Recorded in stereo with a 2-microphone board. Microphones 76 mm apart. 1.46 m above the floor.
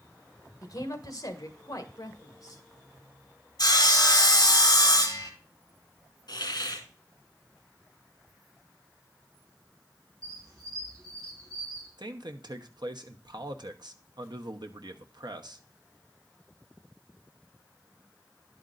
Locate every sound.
0.6 s a woman speaking: 50° left (ahead or behind), 1.4 m
3.6 s sawing: 55° left (ahead or behind), 1.5 m
6.3 s a hiss: 65° left (ahead or behind), 1.7 m
10.2 s a squeak: 45° right (ahead or behind), 5.5 m
12.0 s a man speaking: 70° right (ahead or behind), 0.9 m